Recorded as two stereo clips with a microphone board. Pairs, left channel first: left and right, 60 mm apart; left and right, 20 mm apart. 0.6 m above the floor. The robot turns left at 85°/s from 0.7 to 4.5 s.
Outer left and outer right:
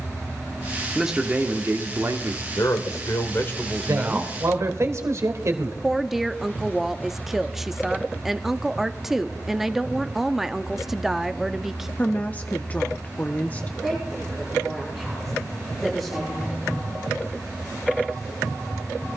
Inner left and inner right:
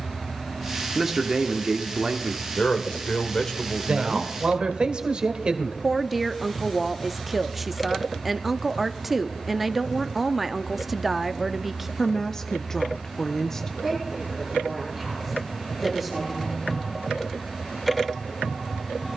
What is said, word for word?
Mister Damon gaped blankly. There are the peeled vegetables then, now. While their face was yet hidden. Poor dear Uncle Walt is killed, she sobbed, and Uncle Art too, and I don't want all my uncles to die or to be killed. Her mask had dropped for an instant. Great fear of the Warren house. It was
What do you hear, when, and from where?
0.9 s a man speaking: straight ahead, 1.5 m; by 2.4 s 125° right, 1.5 m
2.5 s a man speaking: 115° left, 1.9 m; by 4.4 s 45° right, 1.9 m
3.9 s a man speaking: 70° right, 2 m; by 5.7 s 125° right, 2 m
5.8 s a woman speaking: 5° right (ahead or behind), 0.7 m
12.0 s a woman speaking: 25° left (ahead or behind), 0.7 m
13.8 s a woman speaking: centre (ahead or behind), 9.5 m